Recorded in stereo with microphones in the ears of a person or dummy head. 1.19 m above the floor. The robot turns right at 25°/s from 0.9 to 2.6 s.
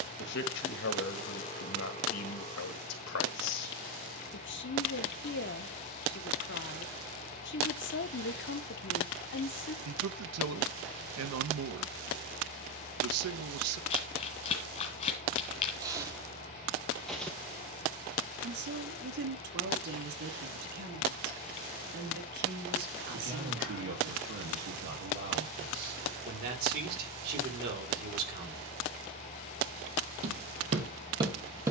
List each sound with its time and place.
0.2 s a man speaking: 60° left (ahead or behind), 1.5 m; by 3.7 s 75° left (ahead or behind), 1.5 m
4.3 s a woman speaking: 55° left (ahead or behind), 0.8 m
9.8 s a man speaking: 85° right, 1.0 m
13.9 s crumpling: 35° left (ahead or behind), 1.4 m
15.8 s footsteps: 20° right (ahead or behind), 2.5 m; by 17.6 s 15° left (ahead or behind), 1.9 m
18.4 s a woman speaking: 60° right (ahead or behind), 2.5 m
23.1 s a man speaking: 70° right (ahead or behind), 3 m
26.2 s a man speaking: 55° right (ahead or behind), 3 m
30.2 s footsteps: 40° right (ahead or behind), 2 m; by 31.7 s 15° right (ahead or behind), 2 m